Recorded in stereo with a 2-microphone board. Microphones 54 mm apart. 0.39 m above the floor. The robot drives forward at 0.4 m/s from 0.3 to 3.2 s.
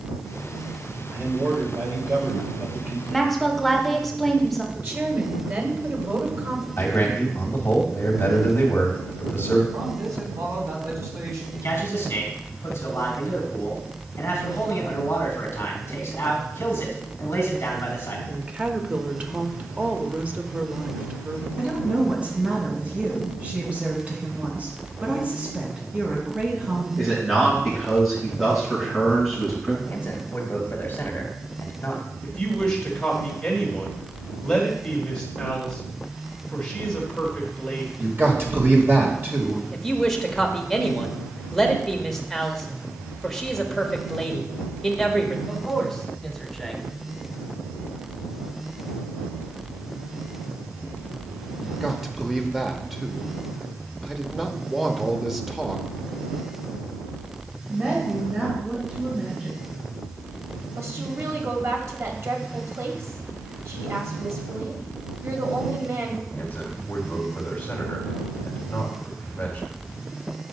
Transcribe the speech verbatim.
I am ordered by the government of the people. Maxwell gladly explained himself. The chairman then put a vote of confidence. I grant you, on the whole, they are better than they were, but the sir. From this and followed that legislation. Catches a snake, puts it alive into the pool, and after holding it underwater for a time, takes it out, kills it, and lays it down by the side. And Caterpillar talked all the rest of her life to her. I don't know what's the matter with you, she observed to him once, but I suspect you're a great hum. Is it not because he thus returns to his privilege? Hanson would vote for their senator, and it's not. If you wish to copy anyone, let it be Miss Allison, for she is a perfect lady. You've got to believe that, too. If you wish to copy anyone, let it be Miss Allison, for she is a perfect lady, in every way. Of course, answered Shaggy. You've got to believe that, too. I did not want all this talk. Men knew not what to imagine. Must you really go back to that dreadful place? She asked wistfully. You're the only man. Hanson would vote for their senator, and not for the convention.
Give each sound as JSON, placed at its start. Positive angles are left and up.
{"t": 1.1, "sound": "a man speaking", "side_deg": -45, "distance_m": 1.6}
{"t": 3.1, "sound": "a woman speaking", "side_deg": 5, "distance_m": 1.1}
{"t": 4.8, "sound": "a woman speaking", "side_deg": -45, "distance_m": 1.6}
{"t": 6.8, "sound": "a man speaking", "side_deg": 45, "distance_m": 2.0}
{"t": 9.7, "sound": "a man speaking", "side_deg": -70, "distance_m": 2.5}
{"t": 11.5, "sound": "a man speaking", "side_deg": 45, "distance_m": 3.0}
{"t": 18.3, "sound": "a woman speaking", "side_deg": -25, "distance_m": 0.8}
{"t": 21.6, "sound": "a woman speaking", "side_deg": -30, "distance_m": 3.0}
{"t": 27.0, "sound": "a man speaking", "side_deg": 0, "distance_m": 4.0}
{"t": 29.9, "sound": "a man speaking", "side_deg": 40, "distance_m": 1.9}
{"t": 32.2, "sound": "a woman speaking", "side_deg": 10, "distance_m": 2.5}
{"t": 38.0, "sound": "a man speaking", "side_deg": -45, "distance_m": 1.8}
{"t": 39.7, "sound": "a woman speaking", "side_deg": 5, "distance_m": 1.0}
{"t": 45.5, "sound": "a man speaking", "side_deg": 5, "distance_m": 1.2}
{"t": 51.6, "sound": "a man speaking", "side_deg": -5, "distance_m": 0.8}
{"t": 57.7, "sound": "a woman speaking", "side_deg": -20, "distance_m": 1.9}
{"t": 60.7, "sound": "a woman speaking", "side_deg": -55, "distance_m": 1.6}
{"t": 66.3, "sound": "a man speaking", "side_deg": 30, "distance_m": 2.5}